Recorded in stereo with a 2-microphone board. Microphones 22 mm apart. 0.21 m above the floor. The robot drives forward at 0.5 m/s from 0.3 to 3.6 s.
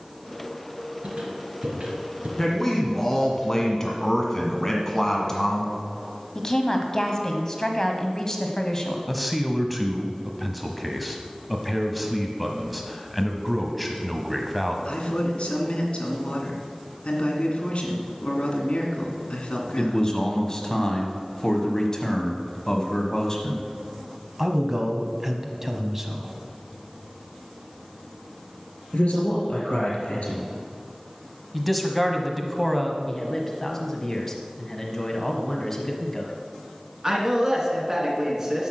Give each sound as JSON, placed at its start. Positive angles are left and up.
{"t": 1.0, "sound": "a squeak", "side_deg": -70, "distance_m": 3.0}
{"t": 2.4, "sound": "a man speaking", "side_deg": 10, "distance_m": 1.9}
{"t": 6.3, "sound": "a woman speaking", "side_deg": 20, "distance_m": 1.3}
{"t": 9.1, "sound": "a man speaking", "side_deg": -5, "distance_m": 1.0}
{"t": 14.8, "sound": "a man speaking", "side_deg": 50, "distance_m": 2.5}
{"t": 19.8, "sound": "a man speaking", "side_deg": 25, "distance_m": 1.1}
{"t": 24.4, "sound": "a man speaking", "side_deg": -15, "distance_m": 1.3}
{"t": 28.9, "sound": "a man speaking", "side_deg": 55, "distance_m": 5.0}
{"t": 31.5, "sound": "a man speaking", "side_deg": 0, "distance_m": 1.2}
{"t": 33.0, "sound": "a man speaking", "side_deg": 20, "distance_m": 1.2}
{"t": 37.0, "sound": "a man speaking", "side_deg": -20, "distance_m": 2.5}